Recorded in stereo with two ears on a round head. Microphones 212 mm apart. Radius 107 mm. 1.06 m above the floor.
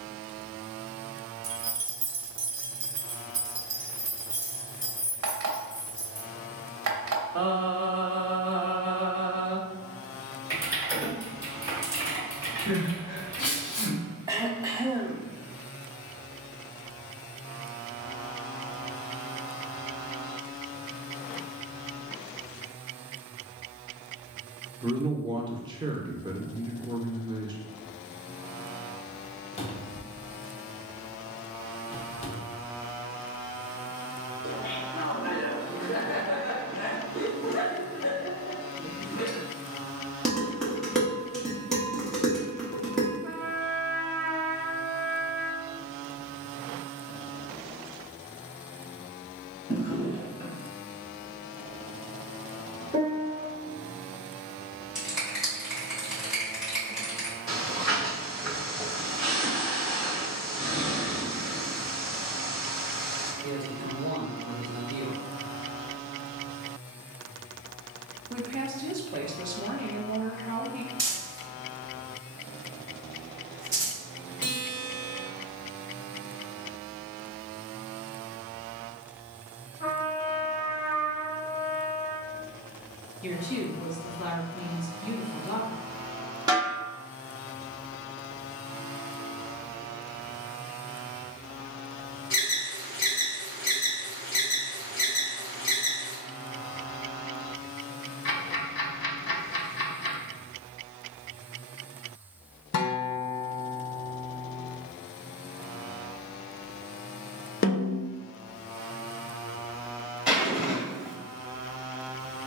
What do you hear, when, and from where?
1.4 s keys jangling: 85° right, 1.1 m; by 6.2 s 10° left (ahead or behind), 2.5 m
5.2 s an alarm clock: 60° right (ahead or behind), 1.2 m
7.3 s singing: 70° right (ahead or behind), 1.1 m
10.5 s typing on a keyboard: 15° right (ahead or behind), 1.5 m
12.7 s crying: 35° left (ahead or behind), 1.4 m
14.3 s throat clearing: 15° right (ahead or behind), 0.7 m
24.8 s a man speaking: 20° right (ahead or behind), 0.7 m
29.6 s a cupboard door: 25° left (ahead or behind), 0.5 m
34.4 s laughter: 35° left (ahead or behind), 1.1 m
40.2 s dishes clattering: centre (ahead or behind), 1.0 m
43.2 s a trumpet: 5° right (ahead or behind), 0.5 m
49.7 s a drawer: 25° left (ahead or behind), 1.4 m
52.9 s a piano: 5° left (ahead or behind), 1.8 m
55.0 s a finger snap: centre (ahead or behind), 1.9 m
57.5 s breathing: centre (ahead or behind), 2.0 m
63.4 s a man speaking: 35° right (ahead or behind), 1.3 m
68.3 s a woman speaking: 35° right (ahead or behind), 0.8 m
71.0 s crumpling: 15° right (ahead or behind), 1.4 m
74.4 s a guitar: 35° right (ahead or behind), 1.2 m
79.8 s a trumpet: 35° left (ahead or behind), 1.9 m
83.2 s a woman speaking: 30° left (ahead or behind), 1.8 m
86.5 s a snare drum: 15° right (ahead or behind), 1.3 m
92.3 s an alarm: 40° left (ahead or behind), 1.6 m
98.2 s ticking: 55° left (ahead or behind), 0.9 m
102.7 s a guitar: 70° left (ahead or behind), 0.5 m
107.6 s a snare drum: 40° left (ahead or behind), 0.6 m
110.3 s a zipper: 5° right (ahead or behind), 1.0 m